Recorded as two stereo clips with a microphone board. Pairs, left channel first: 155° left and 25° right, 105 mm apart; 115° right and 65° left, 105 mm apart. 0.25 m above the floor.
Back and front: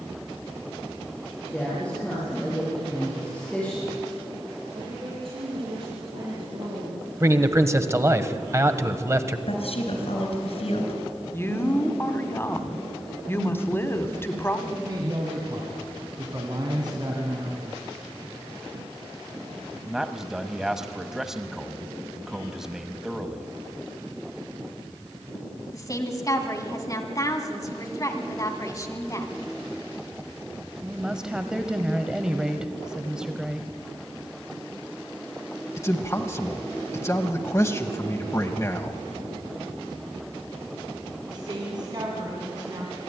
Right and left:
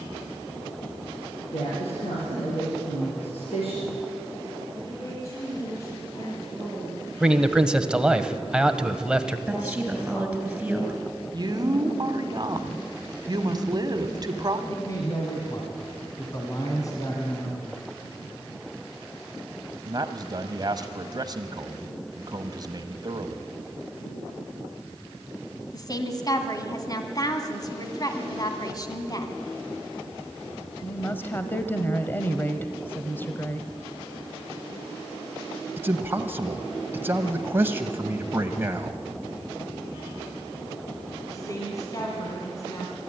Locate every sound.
1.5 s a woman speaking: 125° right, 5.5 m
4.7 s a woman speaking: 50° right, 9.5 m
7.2 s a man speaking: 5° right, 1.0 m
9.5 s a woman speaking: 145° left, 4 m
11.3 s a woman speaking: 95° left, 1.5 m
14.7 s a man speaking: 60° right, 2.5 m
19.9 s a man speaking: 60° left, 1.1 m
25.7 s a woman speaking: 155° right, 2 m
30.8 s a woman speaking: 90° right, 0.9 m
35.8 s a man speaking: 120° left, 1.2 m
41.3 s a woman speaking: 60° right, 2.5 m